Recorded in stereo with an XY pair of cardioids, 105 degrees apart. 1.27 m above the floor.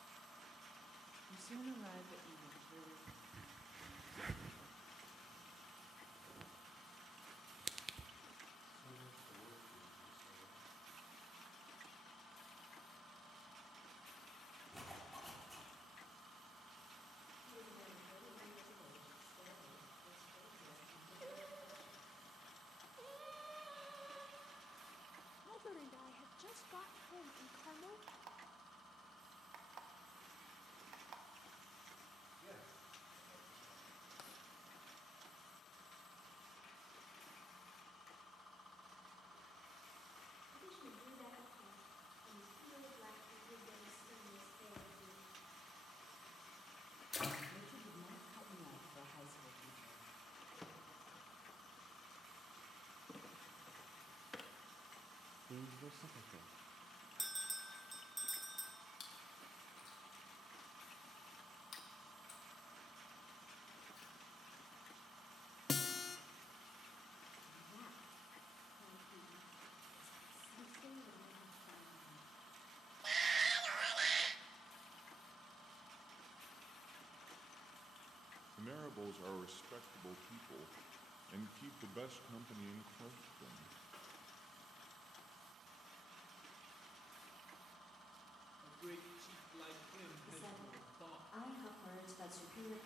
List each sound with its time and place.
1.3 s a woman speaking: 25° right, 1.6 m
3.1 s a crack: 25° right, 0.5 m
8.7 s a man speaking: 10° left, 6.5 m
14.7 s a zipper: straight ahead, 3.5 m
17.5 s a woman speaking: 20° left, 5 m
21.2 s singing: 15° right, 0.5 m
25.4 s a woman speaking: 30° left, 0.5 m
28.1 s an alarm clock: 70° right, 1.2 m
32.4 s a man speaking: 25° right, 6 m
34.2 s writing: 65° left, 1.1 m
40.5 s a woman speaking: straight ahead, 4.5 m
44.8 s a splash: 30° left, 1.6 m
47.5 s a woman speaking: 20° left, 3 m
50.4 s a drawer: 15° left, 1.1 m
55.5 s a man speaking: 40° right, 0.6 m
57.2 s a bell: 15° right, 1.4 m
59.0 s chewing: 50° left, 2.5 m
65.7 s a guitar: 35° left, 0.7 m
67.5 s a woman speaking: 55° left, 2.0 m
73.0 s a shout: 35° right, 0.6 m
78.6 s a man speaking: 20° right, 0.8 m
83.9 s a snare drum: 5° right, 7 m
88.6 s a man speaking: 10° right, 3 m
90.3 s a woman speaking: 25° left, 4.5 m